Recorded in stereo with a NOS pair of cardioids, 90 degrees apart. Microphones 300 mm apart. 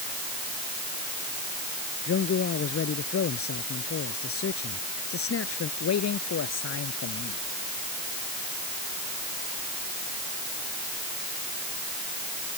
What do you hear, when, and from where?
2.1 s a man speaking: 50° left
5.8 s a man speaking: 55° left